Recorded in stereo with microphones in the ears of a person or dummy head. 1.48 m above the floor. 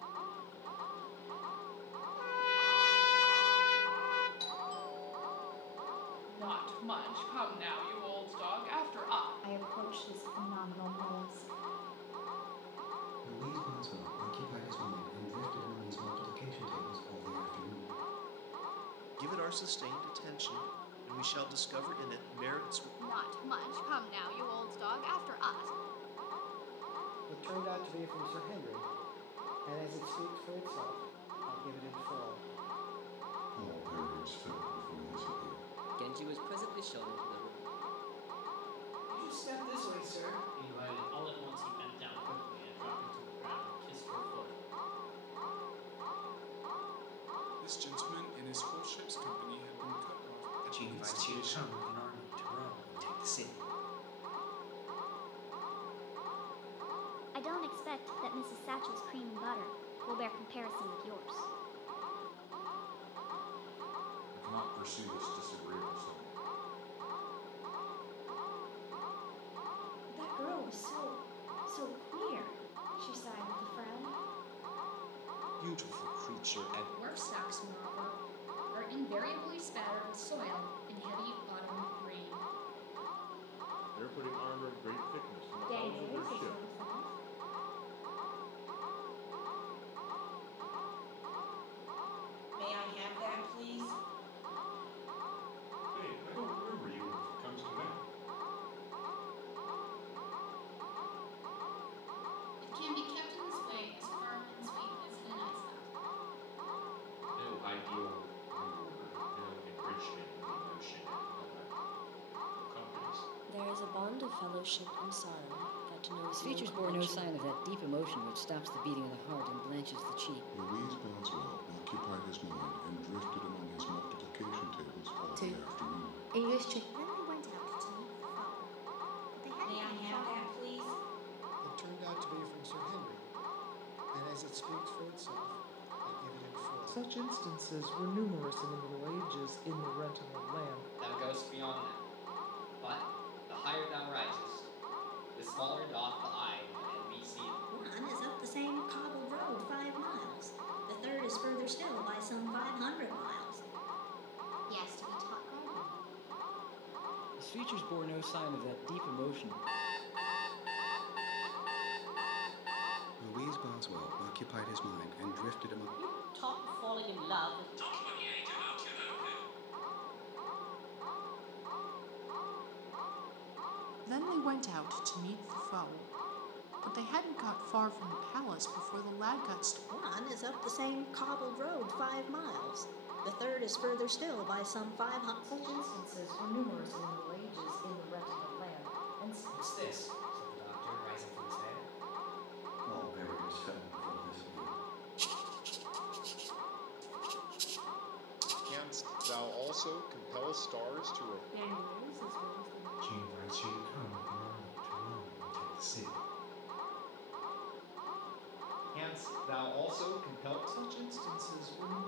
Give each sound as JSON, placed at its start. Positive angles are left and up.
{"t": 2.2, "sound": "a trumpet", "side_deg": 80, "distance_m": 1.0}
{"t": 4.4, "sound": "a doorbell", "side_deg": 30, "distance_m": 7.0}
{"t": 6.3, "sound": "a woman speaking", "side_deg": -10, "distance_m": 2.5}
{"t": 9.4, "sound": "a woman speaking", "side_deg": 45, "distance_m": 1.4}
{"t": 13.2, "sound": "a man speaking", "side_deg": -25, "distance_m": 5.0}
{"t": 19.2, "sound": "a man speaking", "side_deg": -55, "distance_m": 0.7}
{"t": 23.0, "sound": "a woman speaking", "side_deg": 80, "distance_m": 0.7}
{"t": 27.3, "sound": "a man speaking", "side_deg": -10, "distance_m": 1.1}
{"t": 33.5, "sound": "a man speaking", "side_deg": 15, "distance_m": 4.5}
{"t": 36.0, "sound": "a man speaking", "side_deg": -50, "distance_m": 0.6}
{"t": 39.1, "sound": "a man speaking", "side_deg": -35, "distance_m": 3.5}
{"t": 41.1, "sound": "a man speaking", "side_deg": -5, "distance_m": 4.5}
{"t": 47.6, "sound": "a man speaking", "side_deg": -55, "distance_m": 0.8}
{"t": 50.7, "sound": "a man speaking", "side_deg": 70, "distance_m": 1.8}
{"t": 57.3, "sound": "a woman speaking", "side_deg": 5, "distance_m": 0.5}
{"t": 64.3, "sound": "a man speaking", "side_deg": -85, "distance_m": 1.1}
{"t": 70.1, "sound": "a woman speaking", "side_deg": 10, "distance_m": 2.5}
{"t": 75.6, "sound": "a man speaking", "side_deg": -15, "distance_m": 1.0}
{"t": 77.0, "sound": "a woman speaking", "side_deg": -45, "distance_m": 1.9}
{"t": 84.0, "sound": "a man speaking", "side_deg": 30, "distance_m": 0.8}
{"t": 85.7, "sound": "a woman speaking", "side_deg": 25, "distance_m": 1.5}
{"t": 92.5, "sound": "a woman speaking", "side_deg": 0, "distance_m": 6.5}
{"t": 95.9, "sound": "a man speaking", "side_deg": 10, "distance_m": 5.0}
{"t": 102.6, "sound": "a woman speaking", "side_deg": -25, "distance_m": 4.0}
{"t": 107.3, "sound": "a man speaking", "side_deg": 20, "distance_m": 6.0}
{"t": 113.5, "sound": "a woman speaking", "side_deg": -40, "distance_m": 0.6}
{"t": 116.3, "sound": "a man speaking", "side_deg": -40, "distance_m": 0.6}
{"t": 120.5, "sound": "a man speaking", "side_deg": 40, "distance_m": 1.2}
{"t": 125.4, "sound": "a woman speaking", "side_deg": -50, "distance_m": 0.8}
{"t": 126.9, "sound": "a woman speaking", "side_deg": -45, "distance_m": 0.8}
{"t": 129.6, "sound": "a woman speaking", "side_deg": 20, "distance_m": 5.0}
{"t": 131.6, "sound": "a man speaking", "side_deg": -50, "distance_m": 1.3}
{"t": 136.9, "sound": "a woman speaking", "side_deg": -10, "distance_m": 0.7}
{"t": 141.0, "sound": "a man speaking", "side_deg": -10, "distance_m": 4.5}
{"t": 147.7, "sound": "a woman speaking", "side_deg": -50, "distance_m": 2.0}
{"t": 154.7, "sound": "a woman speaking", "side_deg": -80, "distance_m": 1.6}
{"t": 157.4, "sound": "a man speaking", "side_deg": 40, "distance_m": 1.0}
{"t": 159.7, "sound": "an alarm clock", "side_deg": 5, "distance_m": 0.9}
{"t": 163.2, "sound": "a man speaking", "side_deg": 60, "distance_m": 0.9}
{"t": 166.0, "sound": "a man speaking", "side_deg": -20, "distance_m": 1.1}
{"t": 167.8, "sound": "whispering", "side_deg": 60, "distance_m": 4.0}
{"t": 174.1, "sound": "a woman speaking", "side_deg": -70, "distance_m": 0.6}
{"t": 179.9, "sound": "a woman speaking", "side_deg": -15, "distance_m": 1.1}
{"t": 185.4, "sound": "a woman speaking", "side_deg": 20, "distance_m": 2.0}
{"t": 189.5, "sound": "a man speaking", "side_deg": 30, "distance_m": 6.5}
{"t": 192.9, "sound": "a man speaking", "side_deg": 20, "distance_m": 2.5}
{"t": 195.2, "sound": "writing", "side_deg": -50, "distance_m": 0.6}
{"t": 198.7, "sound": "a man speaking", "side_deg": -20, "distance_m": 1.0}
{"t": 201.5, "sound": "a woman speaking", "side_deg": -65, "distance_m": 0.7}
{"t": 203.0, "sound": "a man speaking", "side_deg": 40, "distance_m": 6.0}
{"t": 208.9, "sound": "a man speaking", "side_deg": 40, "distance_m": 1.6}
{"t": 210.7, "sound": "a woman speaking", "side_deg": -80, "distance_m": 2.0}